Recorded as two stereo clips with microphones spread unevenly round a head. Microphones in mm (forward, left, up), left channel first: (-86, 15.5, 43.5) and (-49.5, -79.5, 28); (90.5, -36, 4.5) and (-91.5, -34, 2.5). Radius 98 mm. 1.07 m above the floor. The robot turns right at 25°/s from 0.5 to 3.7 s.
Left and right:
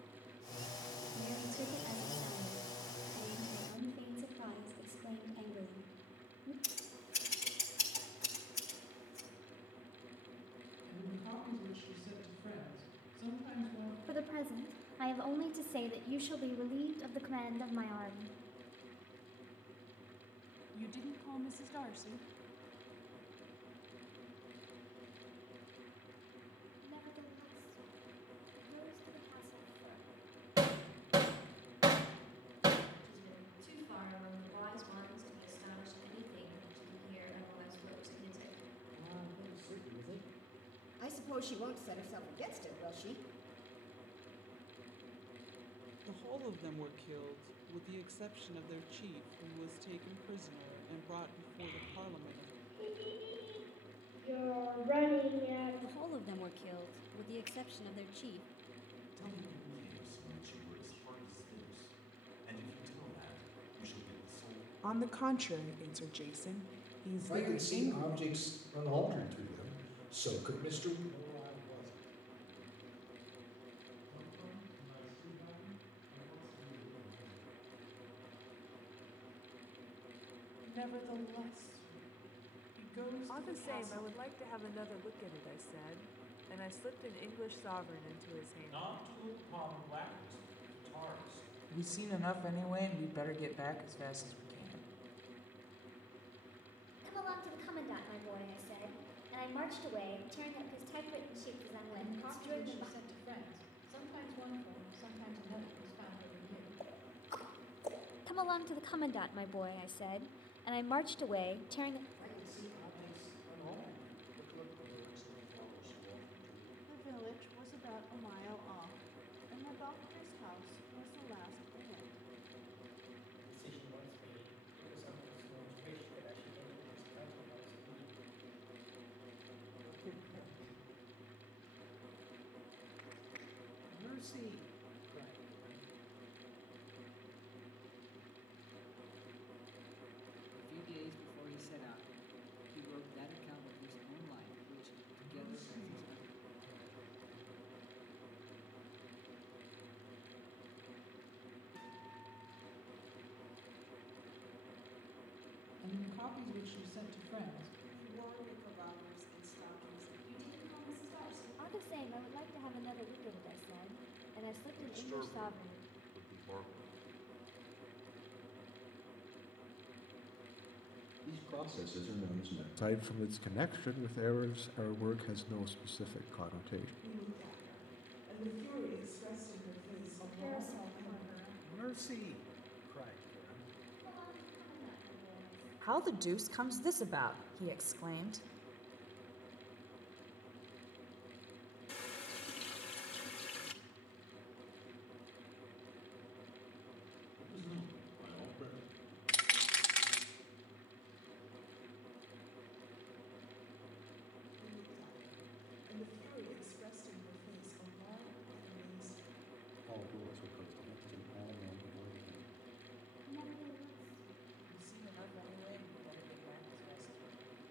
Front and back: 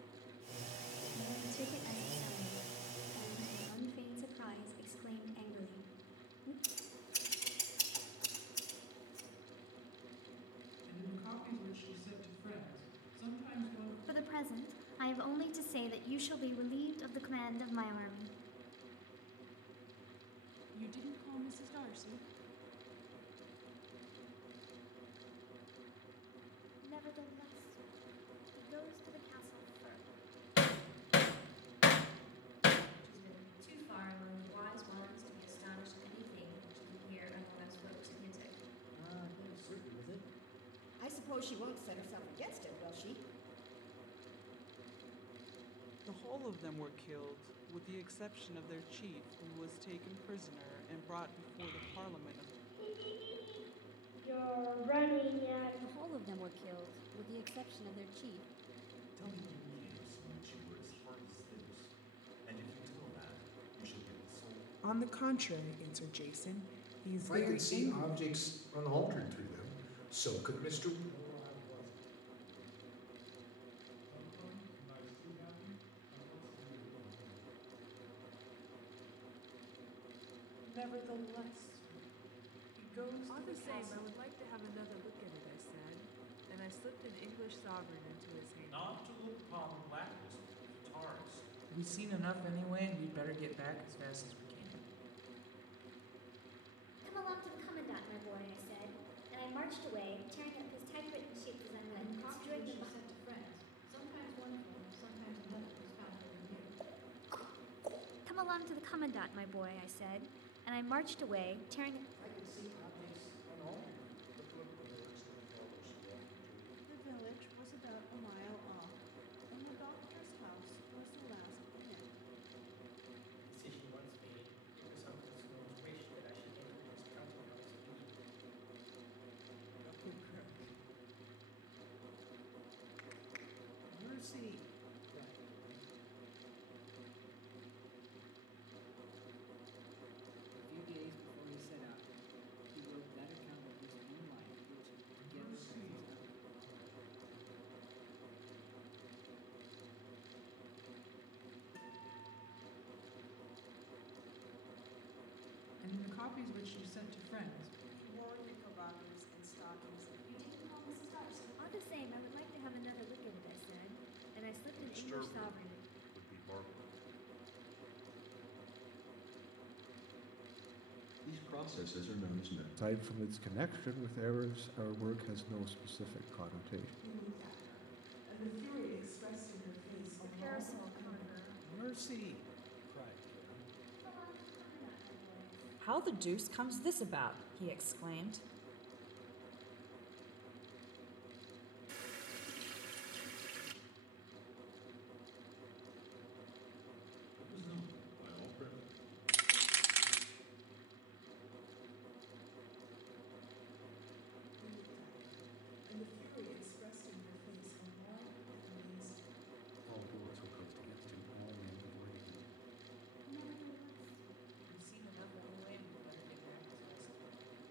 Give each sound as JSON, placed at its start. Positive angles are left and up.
{"t": 1.1, "sound": "a woman speaking", "azimuth_deg": -70, "distance_m": 2.0}
{"t": 6.6, "sound": "scissors", "azimuth_deg": 70, "distance_m": 1.4}
{"t": 10.8, "sound": "a woman speaking", "azimuth_deg": -30, "distance_m": 6.0}
{"t": 14.1, "sound": "a woman speaking", "azimuth_deg": 0, "distance_m": 0.9}
{"t": 20.7, "sound": "a woman speaking", "azimuth_deg": 180, "distance_m": 1.1}
{"t": 26.8, "sound": "a woman speaking", "azimuth_deg": -20, "distance_m": 1.5}
{"t": 30.6, "sound": "hammering", "azimuth_deg": -15, "distance_m": 0.6}
{"t": 33.0, "sound": "a woman speaking", "azimuth_deg": -30, "distance_m": 4.5}
{"t": 38.9, "sound": "a man speaking", "azimuth_deg": -30, "distance_m": 1.3}
{"t": 41.0, "sound": "a woman speaking", "azimuth_deg": 60, "distance_m": 1.7}
{"t": 46.1, "sound": "a woman speaking", "azimuth_deg": -90, "distance_m": 0.6}
{"t": 51.6, "sound": "a child speaking", "azimuth_deg": -15, "distance_m": 5.0}
{"t": 55.8, "sound": "a woman speaking", "azimuth_deg": 110, "distance_m": 0.6}
{"t": 57.5, "sound": "a finger snap", "azimuth_deg": 105, "distance_m": 1.8}
{"t": 59.2, "sound": "a man speaking", "azimuth_deg": 80, "distance_m": 3.5}
{"t": 64.8, "sound": "a woman speaking", "azimuth_deg": 10, "distance_m": 0.8}
{"t": 67.2, "sound": "a man speaking", "azimuth_deg": -10, "distance_m": 3.5}
{"t": 71.0, "sound": "a man speaking", "azimuth_deg": 55, "distance_m": 3.5}
{"t": 74.1, "sound": "a man speaking", "azimuth_deg": -30, "distance_m": 3.5}
{"t": 80.7, "sound": "a woman speaking", "azimuth_deg": 85, "distance_m": 2.5}
{"t": 83.3, "sound": "a woman speaking", "azimuth_deg": 180, "distance_m": 0.9}
{"t": 88.7, "sound": "a man speaking", "azimuth_deg": 10, "distance_m": 4.5}
{"t": 91.7, "sound": "a woman speaking", "azimuth_deg": 175, "distance_m": 1.4}
{"t": 97.0, "sound": "a woman speaking", "azimuth_deg": 55, "distance_m": 3.5}
{"t": 101.9, "sound": "a woman speaking", "azimuth_deg": 50, "distance_m": 4.5}
{"t": 106.8, "sound": "ticking", "azimuth_deg": 70, "distance_m": 2.5}
{"t": 108.3, "sound": "a woman speaking", "azimuth_deg": 155, "distance_m": 0.5}
{"t": 112.1, "sound": "a man speaking", "azimuth_deg": 85, "distance_m": 2.5}
{"t": 114.4, "sound": "a man speaking", "azimuth_deg": 40, "distance_m": 2.5}
{"t": 116.9, "sound": "a woman speaking", "azimuth_deg": 40, "distance_m": 1.5}
{"t": 123.4, "sound": "a man speaking", "azimuth_deg": 15, "distance_m": 5.0}
{"t": 129.8, "sound": "a crack", "azimuth_deg": 15, "distance_m": 1.5}
{"t": 133.9, "sound": "a man speaking", "azimuth_deg": 55, "distance_m": 1.2}
{"t": 140.6, "sound": "a man speaking", "azimuth_deg": 125, "distance_m": 1.6}
{"t": 145.2, "sound": "a man speaking", "azimuth_deg": 60, "distance_m": 8.0}
{"t": 151.8, "sound": "a guitar", "azimuth_deg": 30, "distance_m": 3.5}
{"t": 155.8, "sound": "a woman speaking", "azimuth_deg": -15, "distance_m": 1.4}
{"t": 157.9, "sound": "a woman speaking", "azimuth_deg": -40, "distance_m": 2.5}
{"t": 160.2, "sound": "a woman speaking", "azimuth_deg": 5, "distance_m": 8.0}
{"t": 161.6, "sound": "a woman speaking", "azimuth_deg": 50, "distance_m": 1.0}
{"t": 164.8, "sound": "a man speaking", "azimuth_deg": -15, "distance_m": 1.7}
{"t": 171.2, "sound": "a man speaking", "azimuth_deg": 5, "distance_m": 1.6}
{"t": 172.8, "sound": "a man speaking", "azimuth_deg": 125, "distance_m": 0.6}
{"t": 177.0, "sound": "a woman speaking", "azimuth_deg": 25, "distance_m": 4.0}
{"t": 180.2, "sound": "a woman speaking", "azimuth_deg": 15, "distance_m": 3.5}
{"t": 181.6, "sound": "a man speaking", "azimuth_deg": 40, "distance_m": 1.0}
{"t": 183.9, "sound": "a woman speaking", "azimuth_deg": 25, "distance_m": 4.0}
{"t": 185.8, "sound": "a woman speaking", "azimuth_deg": -120, "distance_m": 0.6}
{"t": 191.9, "sound": "a running tap", "azimuth_deg": 130, "distance_m": 1.1}
{"t": 197.4, "sound": "a man speaking", "azimuth_deg": 30, "distance_m": 2.5}
{"t": 199.3, "sound": "a rattle", "azimuth_deg": 125, "distance_m": 0.6}
{"t": 204.6, "sound": "a woman speaking", "azimuth_deg": 55, "distance_m": 4.0}
{"t": 209.8, "sound": "a man speaking", "azimuth_deg": 5, "distance_m": 2.0}
{"t": 213.3, "sound": "a woman speaking", "azimuth_deg": 25, "distance_m": 1.8}
{"t": 214.7, "sound": "a woman speaking", "azimuth_deg": 55, "distance_m": 2.0}